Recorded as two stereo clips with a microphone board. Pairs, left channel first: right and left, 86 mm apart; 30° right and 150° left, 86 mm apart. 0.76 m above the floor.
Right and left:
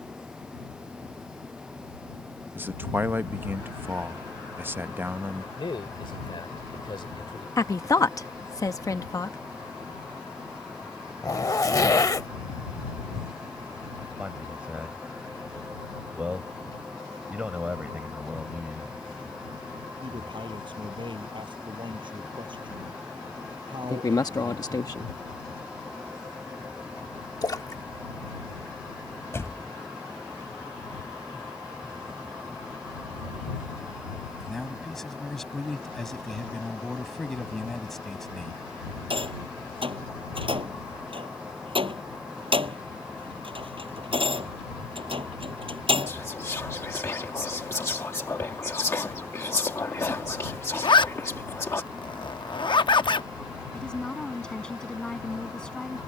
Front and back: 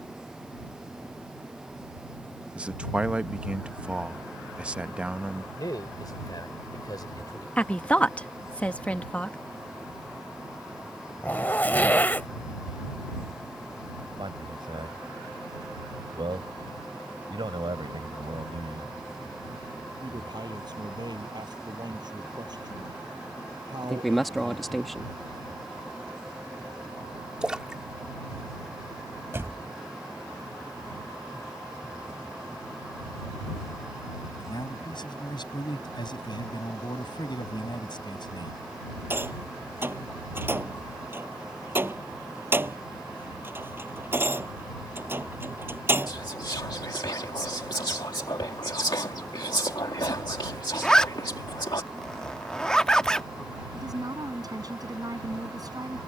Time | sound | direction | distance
2.5 | a man speaking | 90° left | ?
5.5 | a man speaking | 65° right | ?
7.6 | a woman speaking | 95° right | ?
11.2 | a zipper | 90° right | ?
14.2 | a man speaking | 165° left | ?
20.0 | a man speaking | 115° left | ?
23.8 | a man speaking | 120° right | ?
27.4 | a splash | 130° right | ?
29.3 | a door slam | 150° right | ?
34.4 | a man speaking | straight ahead | ?
39.1 | a rattle | 85° left | ?
46.1 | whispering | 40° right | ?
50.8 | a zipper | 110° right | ?
53.7 | a woman speaking | 170° right | ?